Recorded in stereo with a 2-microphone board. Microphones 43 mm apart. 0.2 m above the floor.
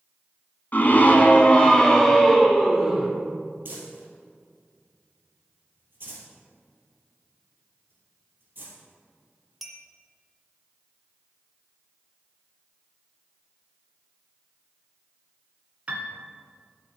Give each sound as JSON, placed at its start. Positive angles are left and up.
{"t": 0.7, "sound": "a scream", "side_deg": 45, "distance_m": 1.3}
{"t": 3.6, "sound": "crumpling", "side_deg": -50, "distance_m": 2.5}
{"t": 9.6, "sound": "a clink", "side_deg": -5, "distance_m": 1.0}
{"t": 15.9, "sound": "a piano", "side_deg": -30, "distance_m": 1.0}